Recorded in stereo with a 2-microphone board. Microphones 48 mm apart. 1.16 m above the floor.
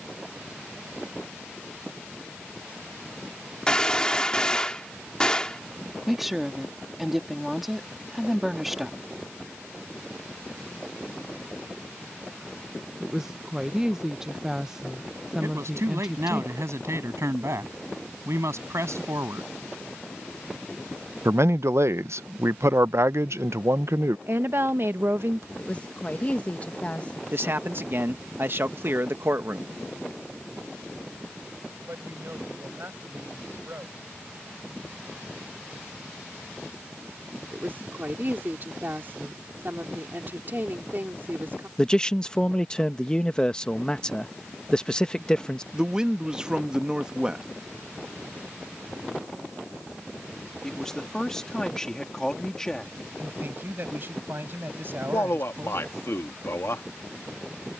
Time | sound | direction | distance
3.7 | a gunshot | 15° left (ahead or behind) | ?
6.1 | a woman speaking | 5° right (ahead or behind) | ?
13.0 | a woman speaking | 10° right (ahead or behind) | ?
15.4 | a man speaking | 80° right | ?
21.2 | a man speaking | 70° right (ahead or behind) | ?
24.3 | a woman speaking | 55° right (ahead or behind) | ?
25.6 | a woman speaking | 30° left (ahead or behind) | ?
27.3 | a man speaking | 55° right (ahead or behind) | ?
31.8 | a woman speaking | 60° right (ahead or behind) | ?
37.5 | a woman speaking | 45° right (ahead or behind) | ?
41.8 | a man speaking | 20° left (ahead or behind) | ?
45.7 | a man speaking | 15° right (ahead or behind) | ?
50.6 | a man speaking | 15° left (ahead or behind) | ?
53.2 | a man speaking | 50° right (ahead or behind) | ?
55.1 | a man speaking | 70° left (ahead or behind) | ?